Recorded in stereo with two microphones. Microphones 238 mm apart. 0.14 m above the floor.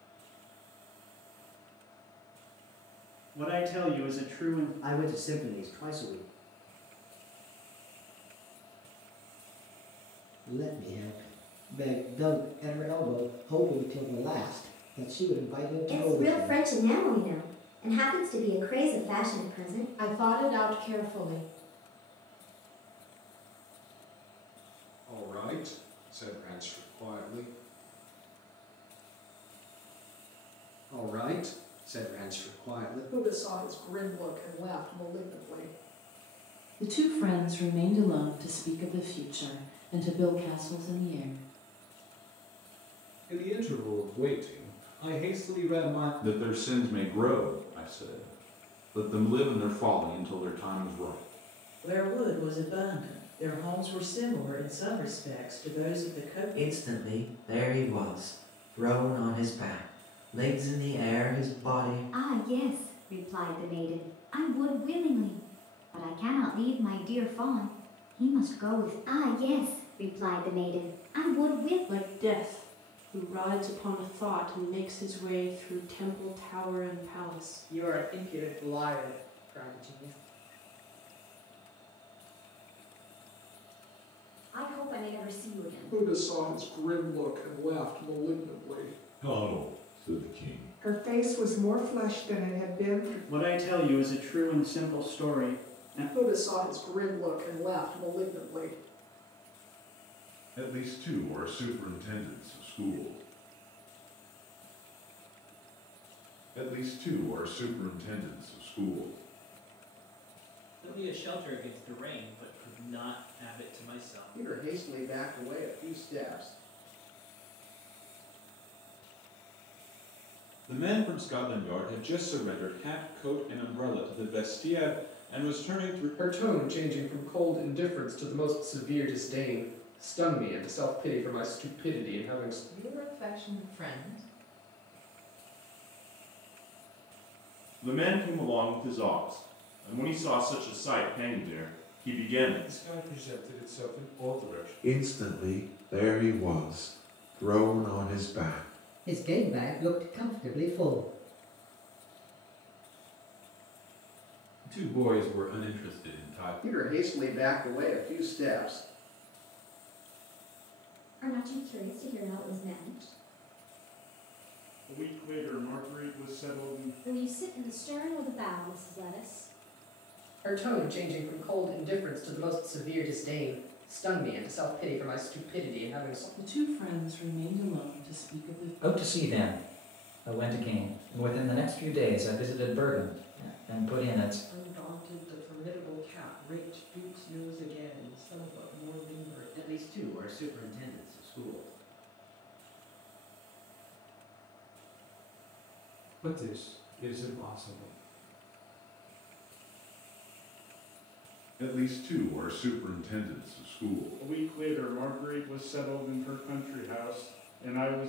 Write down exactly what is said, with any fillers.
What I tell you is a true and... I went to symphonies twice a week. Let me help. Begged Doug at her elbow, hoping till the last that she would invite him to It's real French enamel, you know, and happens to be a craze of fashion at present. I thought it out carefully. All right, said Ransford quietly. All right, said Ransford quietly. Hugo saw his grim look and laughed malignantly. The two friends remained alone to speak of the future and to build castles in the air. In the interval of waiting, I hastily read my... That their sins may grow, I said. Let them live in their folly until their time is right. Where wood was abundant, their homes were similar in some respects to those of the coast. Instantly, there he was, thrown on his back, legs in the air, his body... Ah, yes, replied the maiden. I would willingly, but I cannot leave my dear fawn. He must go with... Ah, yes, replied the maiden. I would will... Like death, who rides upon a thought and makes his way through temple, tower, and palace. You are an impudent liar, cried Virginia. I hope I may never see you again. Huda saw his grim look and laughed malignantly. Oh, said the king. Her face was more flushed than it had been. What I tell you is a true and simple story. And Huda saw his grim look and laughed malignantly. At least two are superintendents of schools. At least two are superintendents of schools. Built me a shelter against the rain, but could not have it to myself. Peter hastily backed away a few steps. The men from Scotland Yard had just surrendered hat, coat, and umbrella to the vestiaire and was turning to... Her tone, changing from cold indifference to the most severe disdain, stung me into self-pity for my stupidity in having... Your affectionate friend. The man came along with his ox, and when he saw such a sight hanging there, he began. The sky presented itself in all directions. Instantly, there he was, thrown on his back. His game bag looked comfortably full. The two boys were uninterested in type. Peter hastily backed away a few steps. Are not you curious to hear how it was managed? A week later, Marguerite was settled in... Will you sit in the stern or the bow, Missus Lettuce? Her tone, changing from cold indifference to the most severe disdain, stung me into self-pity for my stupidity in having... The two friends remained alone to speak of the... Out to sea, then. I went again, and within the next few days I visited Bergen, and put in it... Undaunted, the formidable cat raked Duke's nose again, and somewhat more lingered. At least two are superintendents of schools. But this is impossible. At least two are superintendents of schools. A week later, Marguerite was settled in her country house, and I was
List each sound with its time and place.
3.4 s a man speaking: 5° left (ahead or behind), 1.8 m
4.8 s a man speaking: 15° left (ahead or behind), 1.6 m
10.5 s a man speaking: 10° right (ahead or behind), 1.0 m
15.9 s a woman speaking: 20° left (ahead or behind), 1.3 m
20.0 s a woman speaking: 20° left (ahead or behind), 1.8 m
25.1 s a man speaking: 15° left (ahead or behind), 1.8 m
30.9 s a man speaking: centre (ahead or behind), 1.9 m
33.1 s a woman speaking: 10° left (ahead or behind), 1.4 m
36.8 s a woman speaking: 25° left (ahead or behind), 1.1 m
43.3 s a man speaking: 25° right (ahead or behind), 1.1 m
46.2 s a man speaking: 10° right (ahead or behind), 1.3 m
51.8 s a woman speaking: 25° left (ahead or behind), 1.8 m
56.5 s a man speaking: 15° left (ahead or behind), 1.5 m
62.1 s a woman speaking: 5° right (ahead or behind), 1.1 m
69.1 s a woman speaking: 35° left (ahead or behind), 1.5 m
71.9 s a woman speaking: 15° right (ahead or behind), 1.0 m
77.7 s a man speaking: 40° left (ahead or behind), 1.6 m
84.5 s a woman speaking: 40° left (ahead or behind), 1.8 m
85.9 s a woman speaking: 25° left (ahead or behind), 1.3 m
89.2 s a man speaking: 25° left (ahead or behind), 1.4 m
90.8 s a woman speaking: 20° left (ahead or behind), 1.2 m
93.3 s a man speaking: 20° left (ahead or behind), 1.5 m
96.1 s a woman speaking: 10° right (ahead or behind), 1.3 m
100.6 s a man speaking: 5° left (ahead or behind), 1.9 m
106.5 s a man speaking: 25° left (ahead or behind), 1.3 m
110.8 s a man speaking: 40° left (ahead or behind), 1.4 m
114.3 s a man speaking: 15° left (ahead or behind), 1.5 m
120.7 s a man speaking: 25° left (ahead or behind), 1.2 m
126.2 s a man speaking: 35° left (ahead or behind), 1.6 m
132.7 s a woman speaking: 10° right (ahead or behind), 1.5 m
137.8 s a man speaking: 35° left (ahead or behind), 2.0 m
142.7 s a man speaking: 30° left (ahead or behind), 1.9 m
144.8 s a man speaking: 40° left (ahead or behind), 1.9 m
149.1 s a man speaking: 25° right (ahead or behind), 1.1 m
154.6 s a man speaking: 45° left (ahead or behind), 1.9 m
156.6 s a man speaking: 25° left (ahead or behind), 1.8 m
161.2 s a woman speaking: 45° left (ahead or behind), 2.0 m
164.9 s a man speaking: 10° left (ahead or behind), 2.0 m
167.0 s a woman speaking: 45° left (ahead or behind), 1.8 m
170.4 s a man speaking: 50° left (ahead or behind), 2.0 m
176.4 s a woman speaking: 20° left (ahead or behind), 1.5 m
178.8 s a man speaking: 25° left (ahead or behind), 1.3 m
184.5 s a woman speaking: 55° left (ahead or behind), 1.8 m
189.5 s a man speaking: 15° left (ahead or behind), 1.2 m
196.2 s a man speaking: 5° right (ahead or behind), 1.3 m
201.6 s a man speaking: 30° left (ahead or behind), 1.4 m
204.2 s a man speaking: 25° left (ahead or behind), 1.3 m